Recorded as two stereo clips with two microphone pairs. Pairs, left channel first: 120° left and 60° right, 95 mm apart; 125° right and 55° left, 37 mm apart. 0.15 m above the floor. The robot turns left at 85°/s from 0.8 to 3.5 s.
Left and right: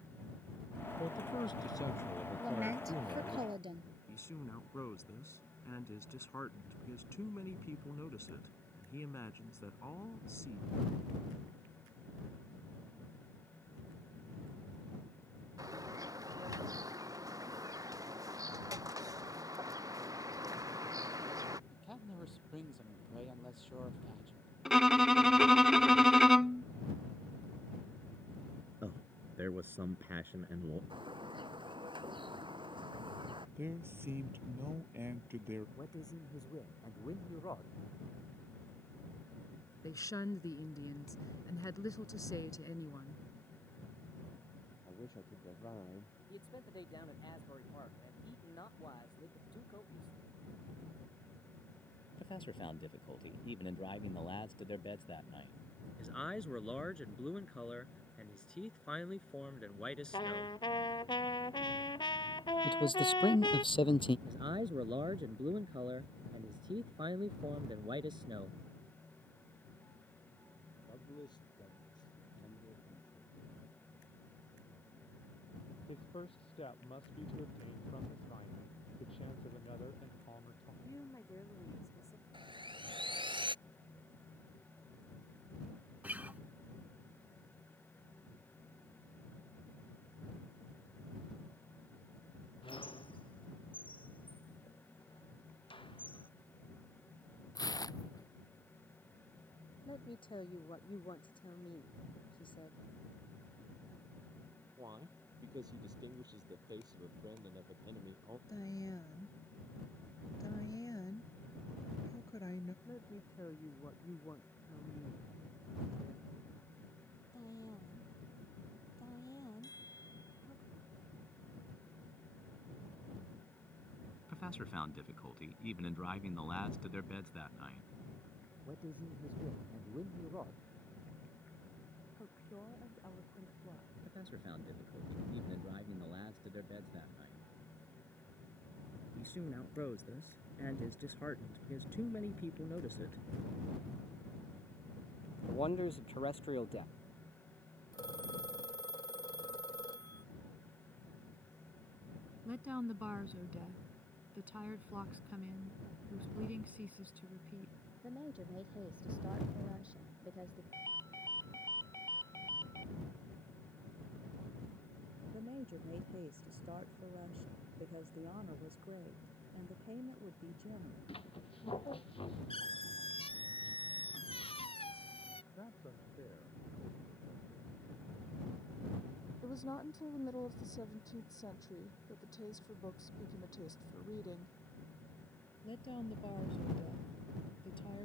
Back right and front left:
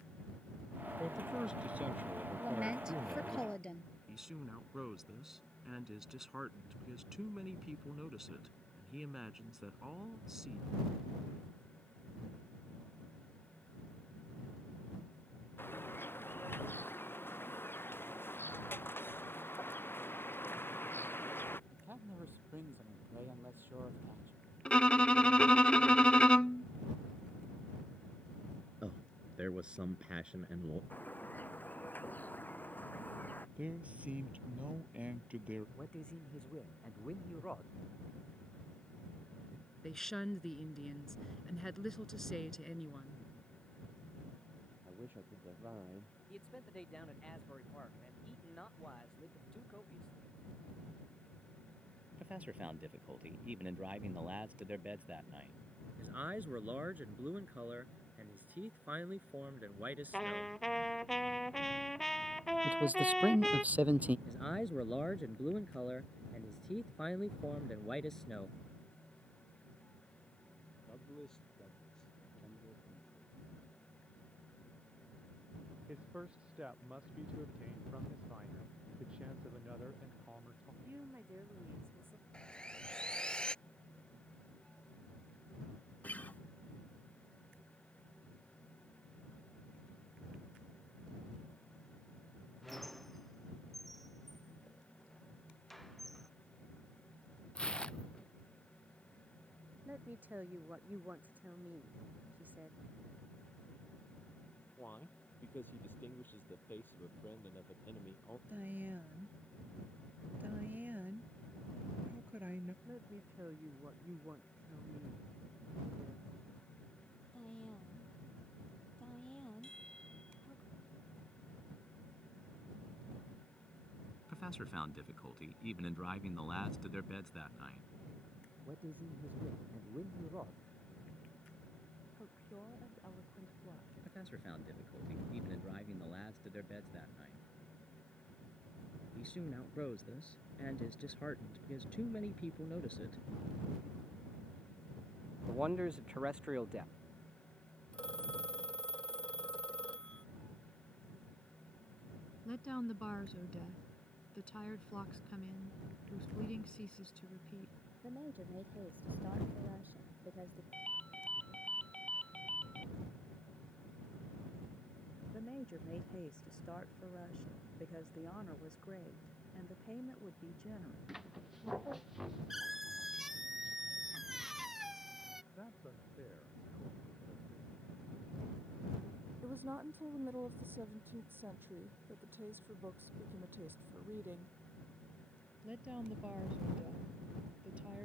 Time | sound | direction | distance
1.0 | a man speaking | 150° left | ?
2.4 | a woman speaking | 25° left | ?
4.1 | a woman speaking | 115° left | ?
15.6 | a bird | 115° right | ?
21.7 | a man speaking | 30° left | ?
24.6 | a violin | 135° right | ?
28.8 | a man speaking | straight ahead | ?
30.9 | a bird | 90° right | ?
33.6 | a man speaking | straight ahead | ?
35.8 | a man speaking | 165° left | ?
39.8 | a woman speaking | 155° left | ?
44.9 | a man speaking | 75° left | ?
46.3 | a man speaking | 160° left | ?
52.2 | a man speaking | 100° left | ?
56.0 | a man speaking | 40° left | ?
60.1 | a trumpet | 150° left | ?
62.6 | a man speaking | 95° left | ?
64.3 | a man speaking | 50° right | ?
70.9 | a man speaking | 155° left | ?
75.9 | a man speaking | 110° left | ?
80.8 | a woman speaking | 65° left | ?
82.3 | sawing | 70° right | ?
86.0 | a guitar | 125° right | ?
92.6 | a squeak | 145° left | ?
97.5 | tearing paper | 170° left | ?
99.8 | a woman speaking | 90° left | ?
104.8 | a man speaking | 105° right | ?
108.5 | a woman speaking | 75° left | ?
112.8 | a woman speaking | 65° left | ?
117.3 | a woman speaking | 170° left | ?
119.6 | a chime | 165° left | ?
124.3 | a man speaking | straight behind | ?
128.7 | a man speaking | 15° left | ?
132.2 | a woman speaking | 175° right | ?
134.0 | a man speaking | 50° right | ?
139.2 | a woman speaking | straight behind | ?
145.5 | a man speaking | 115° left | ?
147.9 | a phone ringing | 170° left | ?
152.4 | a woman speaking | 115° right | ?
158.0 | a woman speaking | 15° left | ?
160.7 | a ringtone | 175° left | ?
165.3 | a woman speaking | 60° right | ?
171.1 | a squeak | 130° left | ?
175.5 | a man speaking | 165° left | ?
179.4 | a woman speaking | 70° left | ?
185.6 | a woman speaking | 105° left | ?